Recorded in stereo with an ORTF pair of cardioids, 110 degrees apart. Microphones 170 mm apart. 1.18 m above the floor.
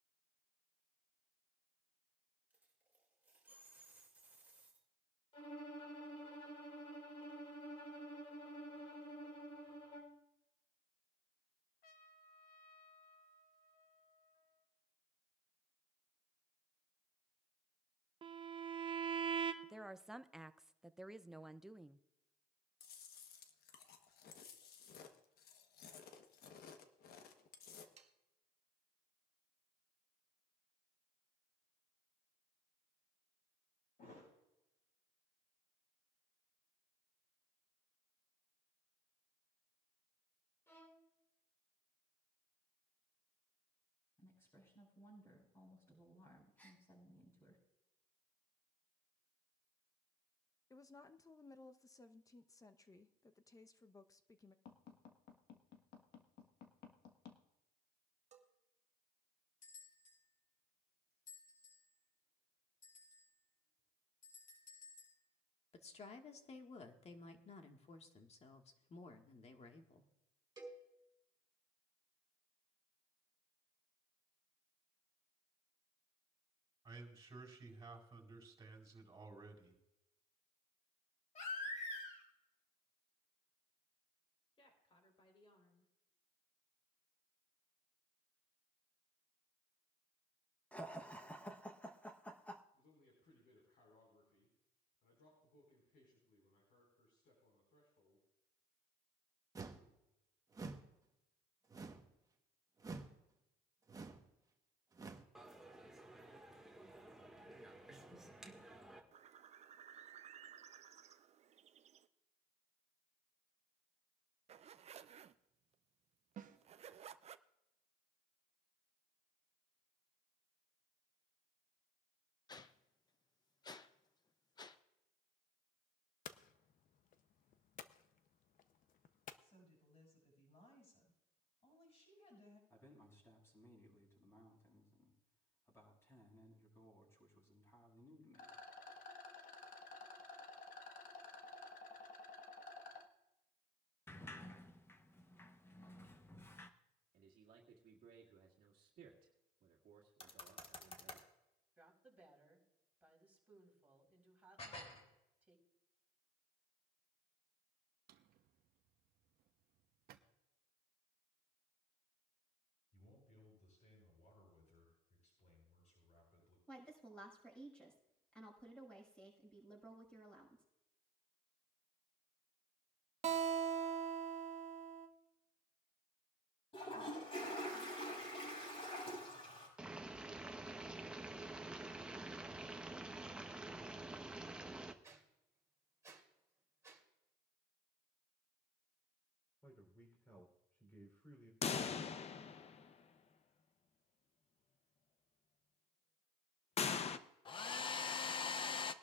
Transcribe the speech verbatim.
There are some acts that there is no undoing. An expression of wonder, almost of alarm, came suddenly into her. It was not until the middle of the seventeenth century that the taste for books became a... But strive as they would, they might not enforce themselves more than they were able. I am sure she half understands it already. Jack caught her by the arm. It was only a pretty bit of chirography, and I dropped the book impatiently when I heard her step on the threshold. So did Elizabeth Eliza, only she had to... I bent my steps immediately to the mountains, and about ten entered a gorge which was entirely new to me. And is he likely to be brave who has no spirit when her horse will go up? Drop the batter by the spoonful into hot water. Take... You won't be able to stay in the water with her, explained Mercer rapidly. Why, this will last for ages, and I'll put it away safe and be liberal with your allowance. Quite a weak help, she gave freely.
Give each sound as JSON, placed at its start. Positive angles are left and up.
{"t": 2.5, "sound": "a dropped coin", "azimuth_deg": -10, "distance_m": 2.5}
{"t": 5.3, "sound": "a violin", "azimuth_deg": 35, "distance_m": 3.5}
{"t": 11.8, "sound": "a trumpet", "azimuth_deg": 60, "distance_m": 2.0}
{"t": 18.2, "sound": "a violin", "azimuth_deg": -30, "distance_m": 0.8}
{"t": 19.6, "sound": "a woman speaking", "azimuth_deg": -5, "distance_m": 0.5}
{"t": 22.8, "sound": "chewing", "azimuth_deg": 65, "distance_m": 1.2}
{"t": 28.0, "sound": "sawing", "azimuth_deg": -40, "distance_m": 1.4}
{"t": 34.0, "sound": "a thud", "azimuth_deg": 55, "distance_m": 7.5}
{"t": 40.7, "sound": "a violin", "azimuth_deg": 15, "distance_m": 2.0}
{"t": 44.2, "sound": "a woman speaking", "azimuth_deg": 20, "distance_m": 5.5}
{"t": 46.6, "sound": "a gasp", "azimuth_deg": 10, "distance_m": 3.0}
{"t": 50.7, "sound": "a woman speaking", "azimuth_deg": 20, "distance_m": 0.9}
{"t": 54.6, "sound": "tapping", "azimuth_deg": 70, "distance_m": 1.5}
{"t": 58.3, "sound": "a bell", "azimuth_deg": -40, "distance_m": 2.0}
{"t": 59.6, "sound": "a bell", "azimuth_deg": 50, "distance_m": 7.5}
{"t": 65.7, "sound": "a woman speaking", "azimuth_deg": 40, "distance_m": 1.7}
{"t": 70.6, "sound": "a cowbell", "azimuth_deg": -20, "distance_m": 4.5}
{"t": 76.8, "sound": "a man speaking", "azimuth_deg": -20, "distance_m": 4.0}
{"t": 81.3, "sound": "a baby crying", "azimuth_deg": 45, "distance_m": 3.5}
{"t": 84.6, "sound": "a woman speaking", "azimuth_deg": 30, "distance_m": 4.0}
{"t": 90.7, "sound": "laughter", "azimuth_deg": 10, "distance_m": 1.0}
{"t": 92.7, "sound": "a man speaking", "azimuth_deg": 60, "distance_m": 5.0}
{"t": 99.5, "sound": "a whoosh", "azimuth_deg": -20, "distance_m": 1.2}
{"t": 105.3, "sound": "a dropped coin", "azimuth_deg": 0, "distance_m": 1.8}
{"t": 109.1, "sound": "a bird", "azimuth_deg": -40, "distance_m": 0.6}
{"t": 114.5, "sound": "a zipper", "azimuth_deg": -40, "distance_m": 0.5}
{"t": 116.4, "sound": "a snare drum", "azimuth_deg": -55, "distance_m": 1.0}
{"t": 122.5, "sound": "a whoosh", "azimuth_deg": 25, "distance_m": 0.7}
{"t": 126.2, "sound": "hammering", "azimuth_deg": 55, "distance_m": 0.7}
{"t": 129.4, "sound": "a woman speaking", "azimuth_deg": 35, "distance_m": 7.5}
{"t": 132.7, "sound": "a man speaking", "azimuth_deg": 15, "distance_m": 6.5}
{"t": 138.3, "sound": "a rattle", "azimuth_deg": 50, "distance_m": 1.5}
{"t": 144.1, "sound": "a sliding door", "azimuth_deg": 15, "distance_m": 1.0}
{"t": 147.1, "sound": "a man speaking", "azimuth_deg": -55, "distance_m": 1.9}
{"t": 150.2, "sound": "typing on a keyboard", "azimuth_deg": 35, "distance_m": 1.6}
{"t": 151.8, "sound": "a woman speaking", "azimuth_deg": -10, "distance_m": 4.0}
{"t": 154.6, "sound": "dishes clattering", "azimuth_deg": 35, "distance_m": 3.0}
{"t": 158.1, "sound": "a drawer", "azimuth_deg": -65, "distance_m": 0.9}
{"t": 162.9, "sound": "a man speaking", "azimuth_deg": 45, "distance_m": 8.5}
{"t": 166.7, "sound": "a woman speaking", "azimuth_deg": 5, "distance_m": 6.0}
{"t": 173.2, "sound": "a guitar", "azimuth_deg": -40, "distance_m": 1.2}
{"t": 176.7, "sound": "a toilet flushing", "azimuth_deg": 35, "distance_m": 7.0}
{"t": 179.8, "sound": "boiling", "azimuth_deg": -5, "distance_m": 1.0}
{"t": 185.0, "sound": "a whoosh", "azimuth_deg": -15, "distance_m": 2.5}
{"t": 189.6, "sound": "a man speaking", "azimuth_deg": 15, "distance_m": 3.5}
{"t": 191.6, "sound": "a pop", "azimuth_deg": 40, "distance_m": 0.7}
{"t": 197.4, "sound": "a hair dryer", "azimuth_deg": 30, "distance_m": 0.5}